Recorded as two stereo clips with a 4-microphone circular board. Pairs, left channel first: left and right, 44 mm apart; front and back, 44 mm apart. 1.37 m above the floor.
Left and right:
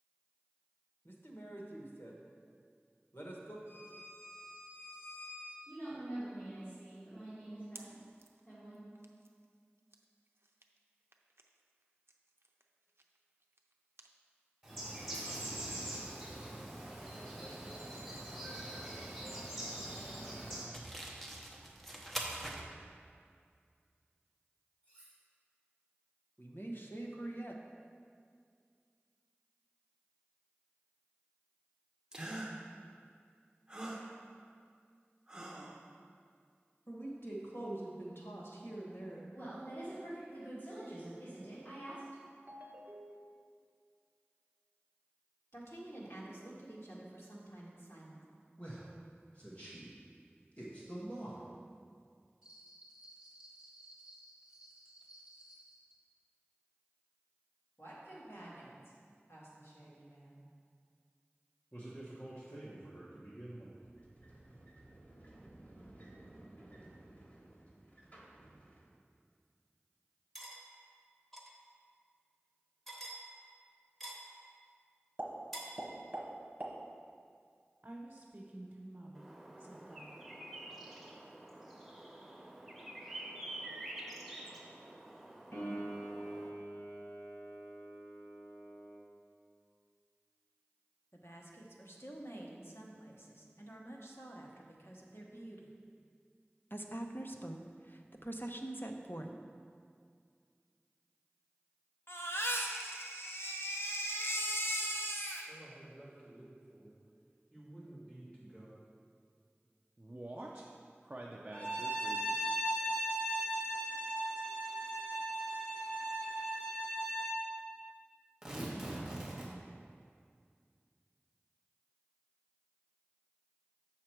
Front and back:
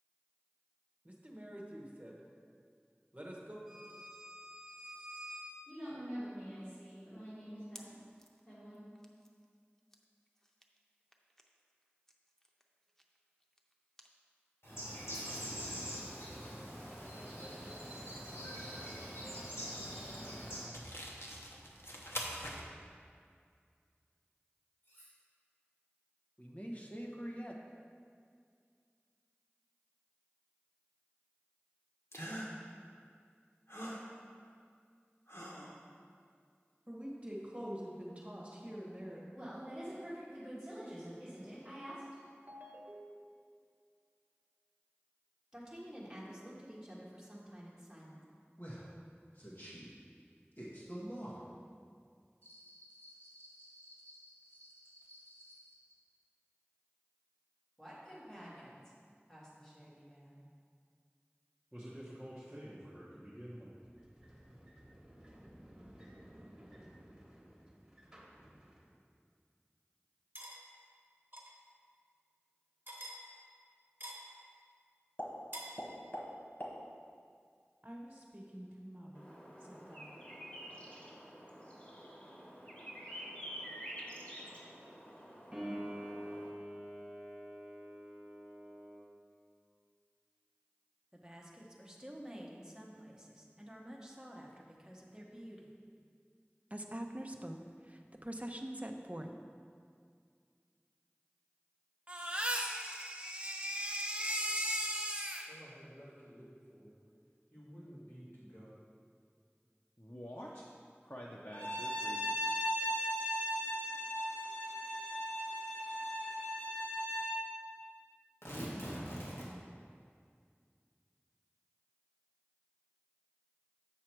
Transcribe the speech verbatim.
Mister Merrithew said, "Let us go." "You don't remember me, I see, but my name is Beth," said one. "We may save her yet." Her weekday clothes have been tossed here and there. "Well, that is a perfectly good syllogism, isn't it?" I asked. D'Artagnan and Athos looked at each other for some time in silence. "Well," said she, "it's the law." "What companions?" asked the Shaggy Man. "It was a difficult thing for her to begin with." "I was speaking to Mama," said Bob. The baskets are still made in some places and are much sought after because of their beauty. As Abner spoke, the procession set forth. All I had left to live for, you wouldn't need to go. "What?" cried the Badger, greatly.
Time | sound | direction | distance
1.1 | a man speaking | 115° left | 1.3 m
3.7 | a violin | 100° left | 1.1 m
5.7 | a woman speaking | 45° left | 3 m
7.8 | a pop | 80° right | 0.5 m
14.6 | a bird | 5° left | 3 m
20.7 | sawing | 5° left | 0.9 m
24.8 | cutlery clinking | 30° left | 3 m
26.4 | a man speaking | 55° left | 0.9 m
32.1 | a gasp | 15° right | 1.0 m
36.9 | a woman speaking | 115° left | 1.5 m
39.3 | a woman speaking | 90° left | 1.8 m
42.5 | a ringtone | 135° right | 0.8 m
45.5 | a woman speaking | 100° left | 1.6 m
48.6 | a man speaking | 35° left | 1.3 m
52.4 | a bell | 15° right | 1.6 m
57.8 | a woman speaking | 75° left | 2 m
61.7 | a man speaking | 95° left | 1.1 m
63.8 | a sliding door | 105° left | 1.4 m
70.3 | cutlery clinking | 175° left | 0.9 m
75.2 | a pop | 35° right | 1.1 m
77.8 | a woman speaking | 125° right | 1.0 m
79.2 | a bird | straight ahead | 1.2 m
85.5 | a piano | 105° left | 2.5 m
91.1 | a woman speaking | 100° left | 1.0 m
96.7 | a woman speaking | 120° left | 0.5 m
102.1 | a baby crying | 115° left | 0.6 m
105.5 | a man speaking | 30° left | 3 m
110.0 | a man speaking | 25° right | 0.6 m
111.5 | a violin | 40° left | 2.5 m
118.4 | tearing paper | 10° right | 1.9 m